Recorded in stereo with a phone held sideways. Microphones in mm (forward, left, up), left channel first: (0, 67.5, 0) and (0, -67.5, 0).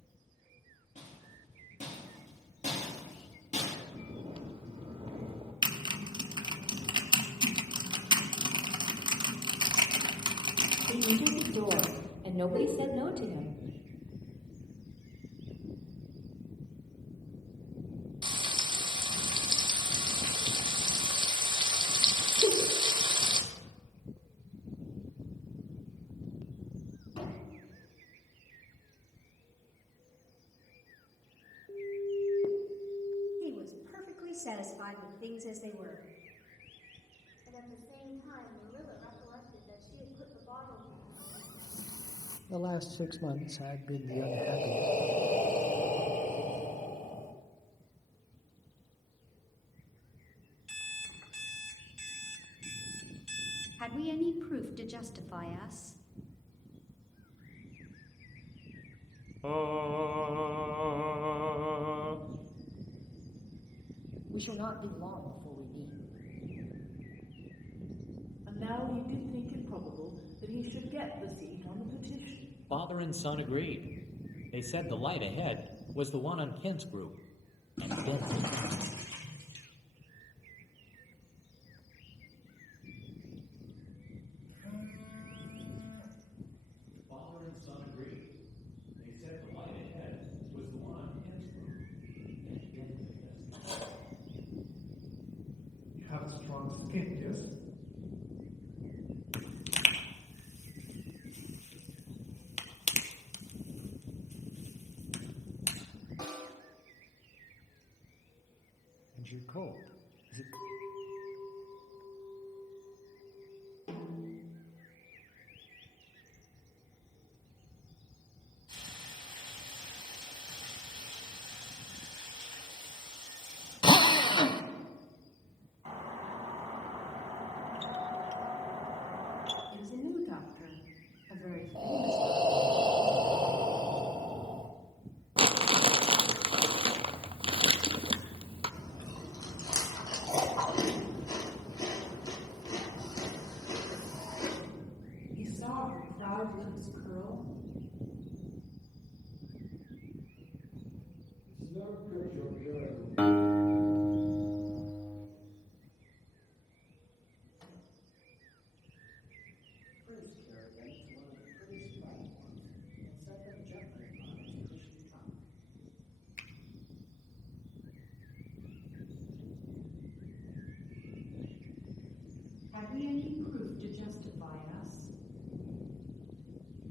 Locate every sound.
0.9 s a rattle: 60° left (ahead or behind), 3.5 m
3.8 s snoring: 45° right (ahead or behind), 1.3 m
5.6 s typing on a keyboard: 35° right (ahead or behind), 0.9 m
10.9 s a woman speaking: 40° right (ahead or behind), 1.6 m
12.5 s a giggle: 70° left (ahead or behind), 3.5 m
18.2 s frying: 35° right (ahead or behind), 1.4 m
22.4 s a giggle: 45° left (ahead or behind), 2.5 m
27.2 s a thud: 45° left (ahead or behind), 8 m
31.7 s an alarm: 35° left (ahead or behind), 0.9 m
33.4 s a woman speaking: 20° right (ahead or behind), 1.9 m
37.5 s a woman speaking: 30° left (ahead or behind), 4.5 m
40.9 s a running tap: 30° left (ahead or behind), 0.7 m
42.5 s a man speaking: 30° left (ahead or behind), 0.7 m
44.1 s breathing: 85° left, 1.4 m
50.7 s an alarm clock: 5° right (ahead or behind), 3.5 m
53.8 s a woman speaking: 5° left (ahead or behind), 1.3 m
59.4 s singing: 10° right (ahead or behind), 0.6 m
64.3 s a man speaking: 35° left (ahead or behind), 1.7 m
68.5 s a woman speaking: 10° right (ahead or behind), 3 m
72.7 s a man speaking: 50° left (ahead or behind), 0.8 m
77.8 s crumpling: 40° left (ahead or behind), 3.5 m
84.5 s a phone buzzing: 80° left, 2.5 m
87.1 s a man speaking: 85° left, 7 m
93.5 s cutlery clinking: 50° left (ahead or behind), 2 m
96.0 s a man speaking: 80° left, 6.5 m
99.3 s a pop: 60° left (ahead or behind), 1.1 m
106.2 s a snare drum: 30° left (ahead or behind), 4.5 m
109.1 s a man speaking: 65° left (ahead or behind), 0.9 m
110.5 s a clink: 10° left (ahead or behind), 1.4 m
113.9 s a snare drum: 65° left (ahead or behind), 4.5 m
118.7 s frying: 35° left (ahead or behind), 7 m
123.8 s a drill: 35° left (ahead or behind), 0.6 m
125.8 s a doorbell: 50° right (ahead or behind), 2.0 m
129.7 s a woman speaking: 25° left (ahead or behind), 2.5 m
131.8 s breathing: 35° right (ahead or behind), 1.6 m
135.4 s crumpling: 45° right (ahead or behind), 0.6 m
138.7 s chewing: 30° left (ahead or behind), 2 m
145.4 s a woman speaking: 90° left, 3 m
151.5 s a man speaking: 50° left (ahead or behind), 7.5 m
153.2 s a guitar: 10° left (ahead or behind), 1.6 m
157.6 s a microwave: 35° left (ahead or behind), 6 m
159.9 s a man speaking: 70° left (ahead or behind), 7.5 m
166.4 s a finger snap: 80° left, 0.9 m
172.7 s a woman speaking: 55° left (ahead or behind), 8 m